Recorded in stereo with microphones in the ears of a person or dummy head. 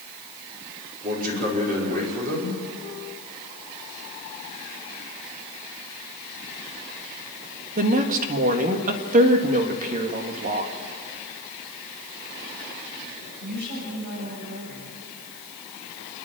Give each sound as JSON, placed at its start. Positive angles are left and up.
{"t": 1.0, "sound": "a man speaking", "side_deg": -50, "distance_m": 5.0}
{"t": 7.8, "sound": "a woman speaking", "side_deg": -45, "distance_m": 1.9}
{"t": 13.4, "sound": "a woman speaking", "side_deg": -60, "distance_m": 7.0}